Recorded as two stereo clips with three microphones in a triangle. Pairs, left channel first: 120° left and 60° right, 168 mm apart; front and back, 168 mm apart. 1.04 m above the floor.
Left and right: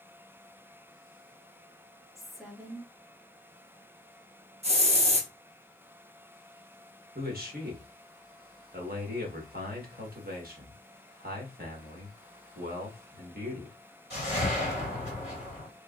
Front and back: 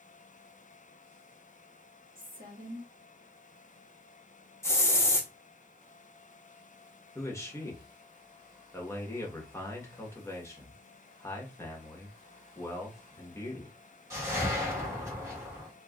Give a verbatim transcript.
Seven. Who is she? A lady of refined cultivation, high family, wealth, and beauty.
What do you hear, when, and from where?
2.1 s a woman speaking: 150° right, 1.5 m
4.6 s a hiss: 65° right, 0.8 m
7.2 s a man speaking: 75° right, 1.1 m
14.1 s a whoosh: 110° right, 2 m